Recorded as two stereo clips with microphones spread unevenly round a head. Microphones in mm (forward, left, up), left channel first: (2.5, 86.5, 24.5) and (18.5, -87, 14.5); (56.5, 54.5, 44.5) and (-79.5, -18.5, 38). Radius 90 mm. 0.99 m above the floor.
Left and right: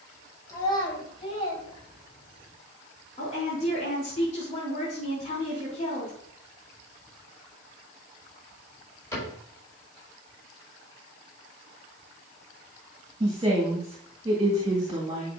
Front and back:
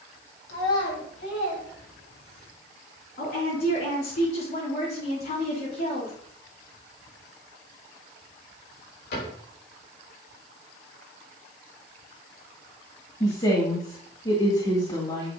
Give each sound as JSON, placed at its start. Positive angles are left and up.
{"t": 0.5, "sound": "a child speaking", "azimuth_deg": 25, "distance_m": 3.0}
{"t": 3.2, "sound": "a woman speaking", "azimuth_deg": 45, "distance_m": 3.5}
{"t": 9.1, "sound": "a cupboard door", "azimuth_deg": 20, "distance_m": 5.0}
{"t": 13.2, "sound": "a woman speaking", "azimuth_deg": -25, "distance_m": 2.0}